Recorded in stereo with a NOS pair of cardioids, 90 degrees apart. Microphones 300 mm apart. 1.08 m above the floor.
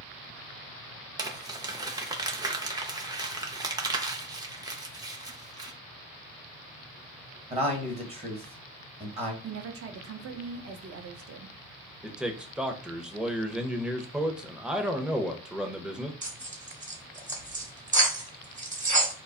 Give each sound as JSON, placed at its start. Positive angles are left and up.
{"t": 1.2, "sound": "crumpling", "azimuth_deg": -15, "distance_m": 0.5}
{"t": 7.5, "sound": "a man speaking", "azimuth_deg": -20, "distance_m": 0.9}
{"t": 9.4, "sound": "a woman speaking", "azimuth_deg": -50, "distance_m": 0.6}
{"t": 12.0, "sound": "a man speaking", "azimuth_deg": -5, "distance_m": 0.5}
{"t": 16.2, "sound": "tearing paper", "azimuth_deg": -25, "distance_m": 0.9}